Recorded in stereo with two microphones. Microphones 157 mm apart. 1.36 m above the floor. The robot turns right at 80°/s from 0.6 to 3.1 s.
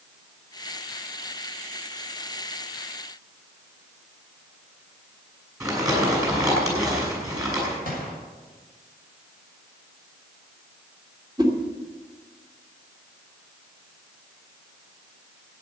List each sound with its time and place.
5.6 s crumpling: 25° right (ahead or behind), 6 m
7.8 s a gunshot: 60° right (ahead or behind), 6.5 m
11.4 s a whoosh: 30° right (ahead or behind), 2.5 m